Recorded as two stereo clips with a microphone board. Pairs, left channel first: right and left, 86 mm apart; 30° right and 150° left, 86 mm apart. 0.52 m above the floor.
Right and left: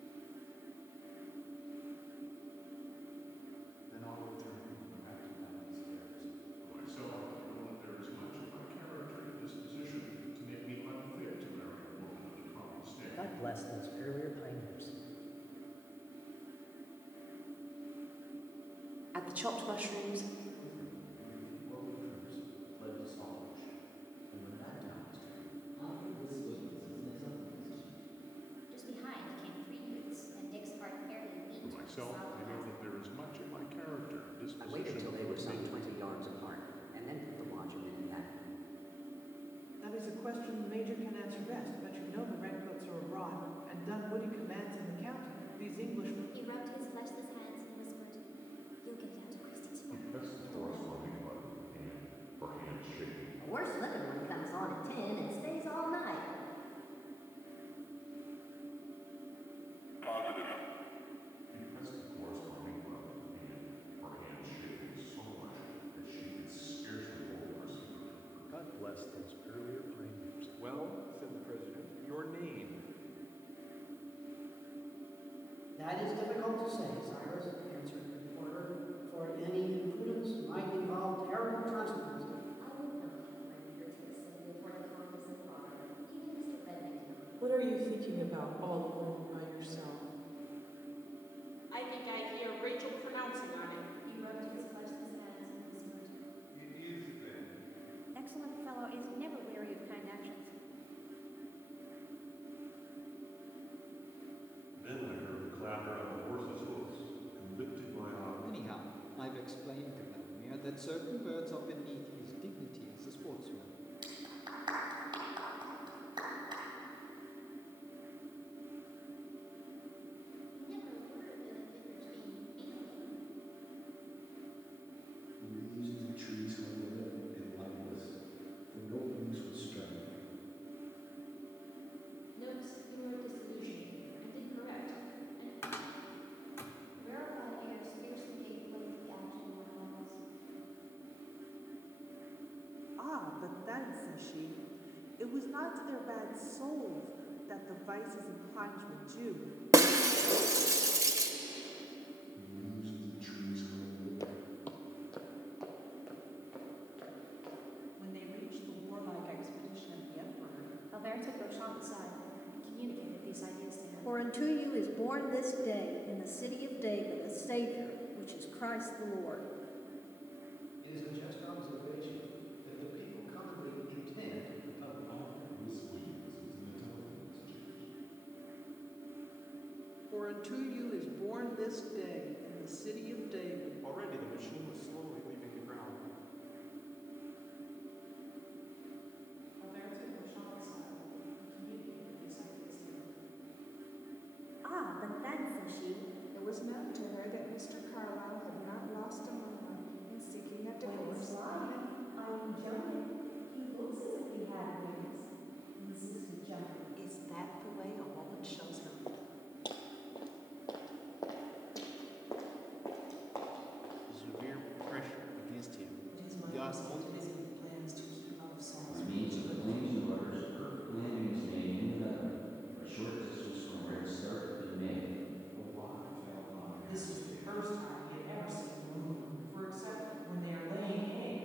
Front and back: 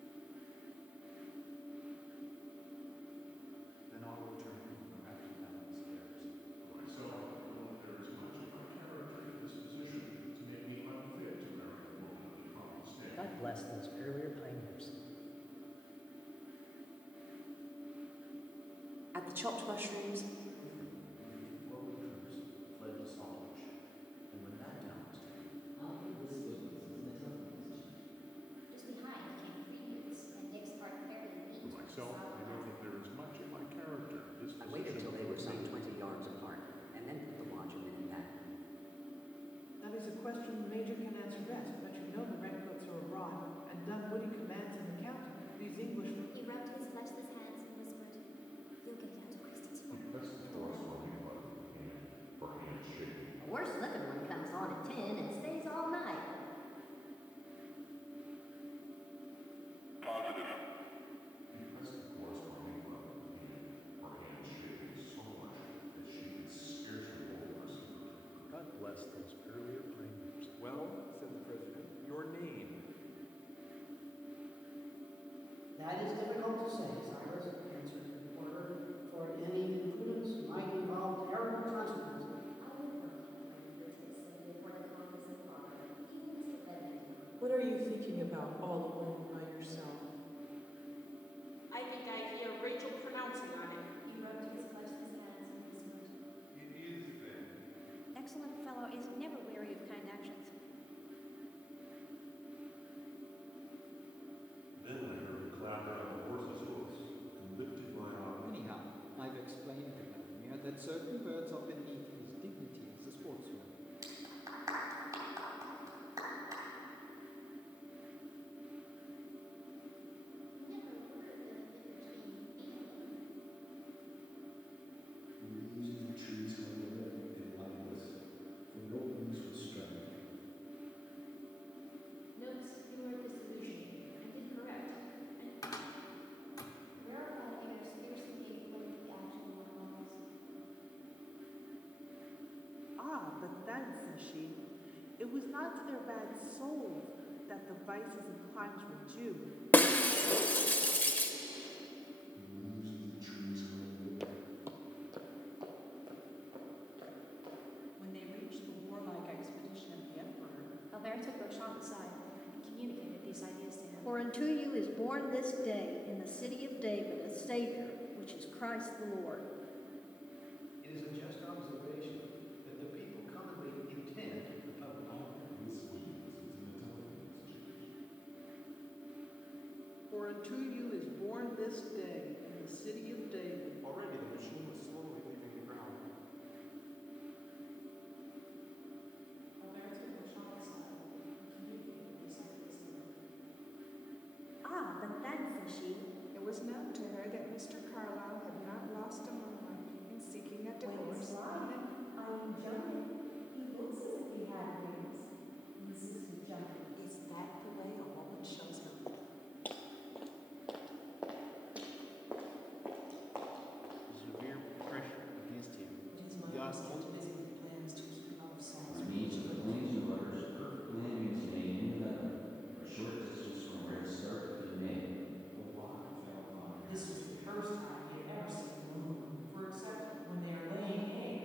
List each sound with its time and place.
3.9 s a man speaking: 130° right, 3 m
6.6 s a man speaking: 175° left, 4.5 m
13.2 s a man speaking: 95° right, 0.7 m
19.1 s a woman speaking: 135° left, 0.9 m
20.5 s a man speaking: 115° right, 3 m
25.8 s a man speaking: 140° right, 4.5 m
28.7 s a woman speaking: straight behind, 2.5 m
31.6 s a man speaking: 170° right, 0.7 m
34.6 s a man speaking: 110° left, 1.3 m
39.8 s a woman speaking: 30° left, 1.7 m
46.3 s a woman speaking: 70° right, 1.4 m
49.9 s a man speaking: 160° left, 1.3 m
53.4 s a woman speaking: 100° right, 1.1 m
60.0 s a man speaking: 125° right, 0.8 m
61.5 s a man speaking: 145° left, 4.5 m
68.5 s a man speaking: 65° right, 0.6 m
70.6 s a man speaking: 25° left, 1.0 m
75.8 s a man speaking: 175° right, 3 m
82.6 s a woman speaking: 170° left, 4.5 m
87.4 s a woman speaking: 105° left, 1.4 m
91.7 s a woman speaking: 70° right, 2.0 m
94.0 s a woman speaking: 130° left, 3 m
96.5 s a man speaking: 140° right, 3 m
98.2 s a woman speaking: 50° left, 0.9 m
104.8 s a man speaking: 160° left, 2.5 m
108.4 s a man speaking: 165° right, 0.7 m
114.0 s a clap: 105° left, 2.5 m
120.5 s a woman speaking: 175° right, 1.5 m
125.4 s a man speaking: 160° left, 4.5 m
132.4 s a woman speaking: 85° right, 1.9 m
135.6 s a cupboard door: 45° right, 0.9 m
137.0 s a woman speaking: 140° left, 3.5 m
143.0 s a woman speaking: 90° left, 0.8 m
149.7 s breaking glass: 40° left, 0.6 m
152.4 s a man speaking: 170° right, 4.5 m
154.2 s footsteps: 120° right, 0.7 m; by 157.6 s 170° left, 3.5 m
158.0 s a woman speaking: 55° left, 1.3 m
160.9 s a woman speaking: 85° left, 1.0 m
164.1 s a woman speaking: 90° right, 0.8 m
170.8 s a man speaking: 105° right, 3 m
175.1 s a man speaking: 100° right, 3 m
180.1 s a woman speaking: 15° left, 0.8 m
183.8 s a man speaking: 175° right, 1.8 m
189.6 s a woman speaking: 150° left, 4 m
194.6 s a woman speaking: 40° left, 1.2 m
196.3 s a woman speaking: 125° right, 1.6 m
200.8 s a woman speaking: 105° left, 2.5 m
207.0 s a woman speaking: 10° right, 1.6 m
209.1 s footsteps: 75° right, 0.8 m; by 215.0 s 150° right, 3 m
214.1 s a man speaking: 15° left, 0.8 m
216.1 s a woman speaking: 135° left, 2.5 m
218.9 s a man speaking: 155° right, 3 m
225.5 s a man speaking: 155° left, 3.5 m
226.9 s a woman speaking: 125° left, 3.5 m